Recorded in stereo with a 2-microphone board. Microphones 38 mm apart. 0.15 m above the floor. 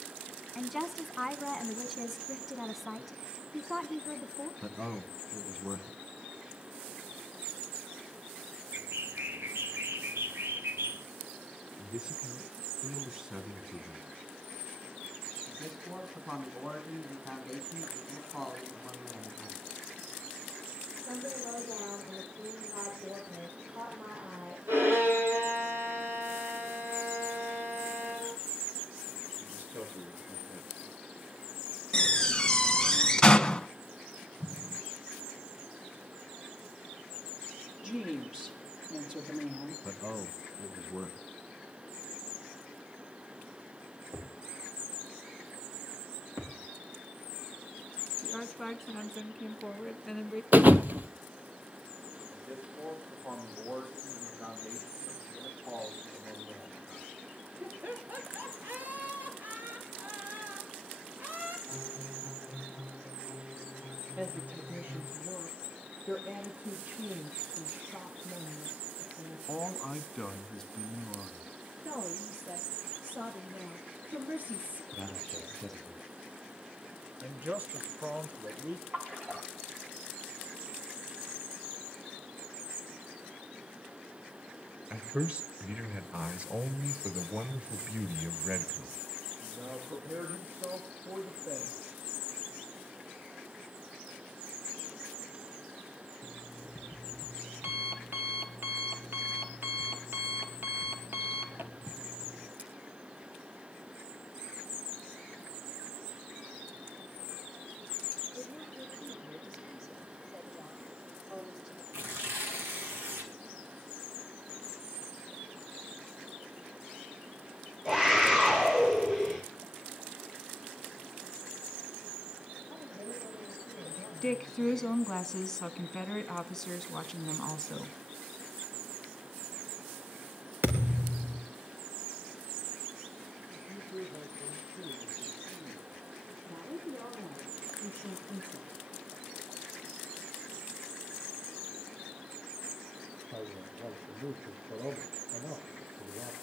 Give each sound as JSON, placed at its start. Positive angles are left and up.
{"t": 0.6, "sound": "a woman speaking", "side_deg": 0, "distance_m": 1.0}
{"t": 4.6, "sound": "a man speaking", "side_deg": -15, "distance_m": 1.1}
{"t": 8.7, "sound": "a bird", "side_deg": -70, "distance_m": 0.5}
{"t": 11.8, "sound": "a man speaking", "side_deg": -20, "distance_m": 1.1}
{"t": 15.5, "sound": "a man speaking", "side_deg": -5, "distance_m": 5.5}
{"t": 21.0, "sound": "a woman speaking", "side_deg": -70, "distance_m": 6.5}
{"t": 24.7, "sound": "a violin", "side_deg": -75, "distance_m": 6.0}
{"t": 29.4, "sound": "a man speaking", "side_deg": -65, "distance_m": 4.0}
{"t": 31.9, "sound": "a door slam", "side_deg": 20, "distance_m": 1.0}
{"t": 34.4, "sound": "an explosion", "side_deg": -75, "distance_m": 5.0}
{"t": 37.8, "sound": "a woman speaking", "side_deg": -20, "distance_m": 4.0}
{"t": 39.8, "sound": "a man speaking", "side_deg": -25, "distance_m": 1.3}
{"t": 44.1, "sound": "hammering", "side_deg": -85, "distance_m": 6.0}
{"t": 48.2, "sound": "a woman speaking", "side_deg": 0, "distance_m": 1.2}
{"t": 50.5, "sound": "a thud", "side_deg": -50, "distance_m": 0.8}
{"t": 52.3, "sound": "a man speaking", "side_deg": -45, "distance_m": 9.0}
{"t": 57.6, "sound": "laughter", "side_deg": -45, "distance_m": 2.5}
{"t": 61.7, "sound": "a guitar", "side_deg": -75, "distance_m": 8.5}
{"t": 64.2, "sound": "a woman speaking", "side_deg": -45, "distance_m": 5.5}
{"t": 69.5, "sound": "a man speaking", "side_deg": 20, "distance_m": 1.0}
{"t": 71.8, "sound": "a woman speaking", "side_deg": -50, "distance_m": 3.5}
{"t": 74.9, "sound": "a man speaking", "side_deg": 5, "distance_m": 4.0}
{"t": 77.2, "sound": "a man speaking", "side_deg": -45, "distance_m": 1.8}
{"t": 78.9, "sound": "a splash", "side_deg": -40, "distance_m": 10.0}
{"t": 84.9, "sound": "a man speaking", "side_deg": -30, "distance_m": 2.5}
{"t": 89.4, "sound": "a man speaking", "side_deg": -75, "distance_m": 5.5}
{"t": 96.2, "sound": "an alarm clock", "side_deg": -60, "distance_m": 1.5}
{"t": 102.6, "sound": "scissors", "side_deg": -35, "distance_m": 7.5}
{"t": 108.3, "sound": "a woman speaking", "side_deg": -20, "distance_m": 7.5}
{"t": 111.9, "sound": "tearing paper", "side_deg": -75, "distance_m": 2.5}
{"t": 117.8, "sound": "a scream", "side_deg": -25, "distance_m": 7.0}
{"t": 122.7, "sound": "a woman speaking", "side_deg": -65, "distance_m": 6.0}
{"t": 124.2, "sound": "a woman speaking", "side_deg": 15, "distance_m": 1.3}
{"t": 130.6, "sound": "a thud", "side_deg": -75, "distance_m": 3.0}
{"t": 133.5, "sound": "a man speaking", "side_deg": -40, "distance_m": 5.5}
{"t": 136.4, "sound": "a woman speaking", "side_deg": -70, "distance_m": 8.5}
{"t": 143.3, "sound": "a man speaking", "side_deg": -65, "distance_m": 3.5}